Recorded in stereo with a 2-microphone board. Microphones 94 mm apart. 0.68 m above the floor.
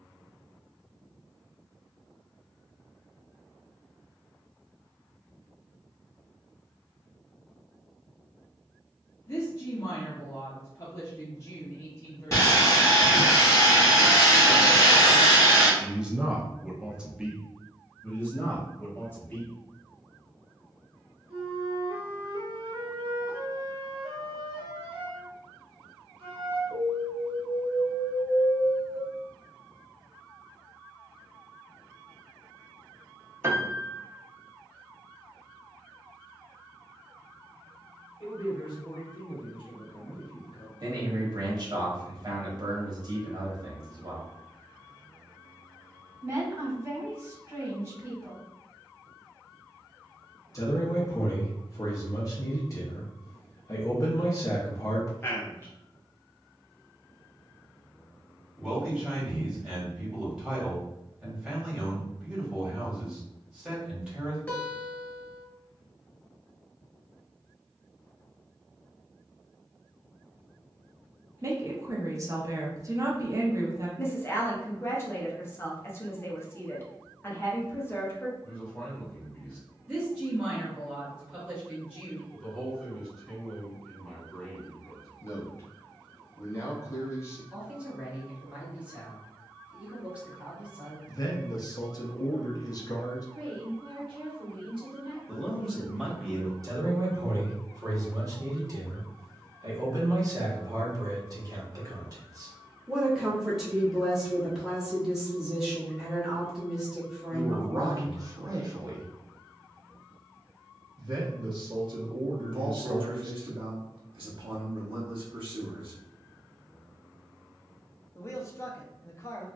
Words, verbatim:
This G minor ballade was published in June eighteen thirty-five. It is not what ought to be. But it is not what ought to be. Then Avery branched off and found that Byrne was deep in other things as well. Men are very strange people. Tethering my pony for his much-needed dinner, I opened my sack of hard... And... Wealthy Chinese and people of title had family-owned beautiful houses set in terrace... Make inquiries, Salbert. Do not be angry with them. Missus Allen congratulated herself as soon as they were seated on having preserved her... He's a fine-looking beast. This G minor ballade was published in June. But the whole thing is tingling in my brain, he wrote. Note. We now clearly see... All things are ready if the might be so. He even books the cloudless sun... Then the Sultan ordered his guards... Wade, inquire carefully into the matter. The love music might be able... Tethering my pony for his much-needed dinner, I opened my sack of hard bread to count the contents. What a comfort to be blessed with a placid disposition and an optimistic frame of mind. You were rocking frightfully. Then the Sultan ordered False his soldiers guards... just about as upon relentless pursuers. The wheel struck it, and the car...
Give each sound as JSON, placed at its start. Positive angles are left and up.
{"t": 9.3, "sound": "a woman speaking", "side_deg": 35, "distance_m": 0.7}
{"t": 12.3, "sound": "sawing", "side_deg": 30, "distance_m": 1.4}
{"t": 15.8, "sound": "a man speaking", "side_deg": -10, "distance_m": 0.6}
{"t": 18.0, "sound": "a man speaking", "side_deg": 20, "distance_m": 1.0}
{"t": 21.3, "sound": "a flute", "side_deg": -70, "distance_m": 0.6}
{"t": 26.7, "sound": "an alarm", "side_deg": 15, "distance_m": 1.3}
{"t": 33.4, "sound": "a piano", "side_deg": -30, "distance_m": 0.5}
{"t": 38.2, "sound": "a man speaking", "side_deg": 60, "distance_m": 1.1}
{"t": 40.8, "sound": "a man speaking", "side_deg": -45, "distance_m": 1.1}
{"t": 46.2, "sound": "a woman speaking", "side_deg": -25, "distance_m": 1.3}
{"t": 50.5, "sound": "a man speaking", "side_deg": 40, "distance_m": 0.6}
{"t": 55.2, "sound": "a man speaking", "side_deg": 25, "distance_m": 0.5}
{"t": 58.6, "sound": "a man speaking", "side_deg": -10, "distance_m": 1.4}
{"t": 64.5, "sound": "a guitar", "side_deg": 20, "distance_m": 1.2}
{"t": 71.4, "sound": "a woman speaking", "side_deg": -35, "distance_m": 0.6}
{"t": 74.0, "sound": "a woman speaking", "side_deg": 25, "distance_m": 0.7}
{"t": 78.4, "sound": "a man speaking", "side_deg": 15, "distance_m": 1.3}
{"t": 79.9, "sound": "a woman speaking", "side_deg": -10, "distance_m": 1.1}
{"t": 82.3, "sound": "a man speaking", "side_deg": 10, "distance_m": 1.5}
{"t": 85.2, "sound": "a man speaking", "side_deg": 30, "distance_m": 0.8}
{"t": 87.5, "sound": "a man speaking", "side_deg": -10, "distance_m": 1.2}
{"t": 91.1, "sound": "a man speaking", "side_deg": 45, "distance_m": 0.6}
{"t": 93.3, "sound": "a woman speaking", "side_deg": -60, "distance_m": 1.2}
{"t": 95.3, "sound": "a man speaking", "side_deg": 0, "distance_m": 1.1}
{"t": 96.6, "sound": "a man speaking", "side_deg": -40, "distance_m": 1.0}
{"t": 102.9, "sound": "a woman speaking", "side_deg": -5, "distance_m": 1.2}
{"t": 107.3, "sound": "a man speaking", "side_deg": -40, "distance_m": 0.8}
{"t": 111.0, "sound": "a man speaking", "side_deg": -55, "distance_m": 0.8}
{"t": 112.5, "sound": "a man speaking", "side_deg": -60, "distance_m": 0.8}
{"t": 118.2, "sound": "a man speaking", "side_deg": 30, "distance_m": 0.6}